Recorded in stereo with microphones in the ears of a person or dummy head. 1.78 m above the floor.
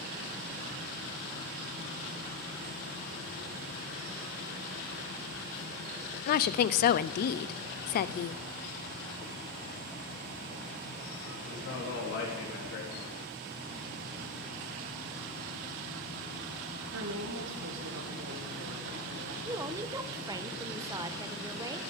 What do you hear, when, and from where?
6.3 s a woman speaking: 40° left (ahead or behind), 0.5 m
11.4 s a man speaking: 65° left (ahead or behind), 3.5 m
16.9 s a woman speaking: 70° right (ahead or behind), 1.6 m
19.4 s a woman speaking: 20° right (ahead or behind), 1.0 m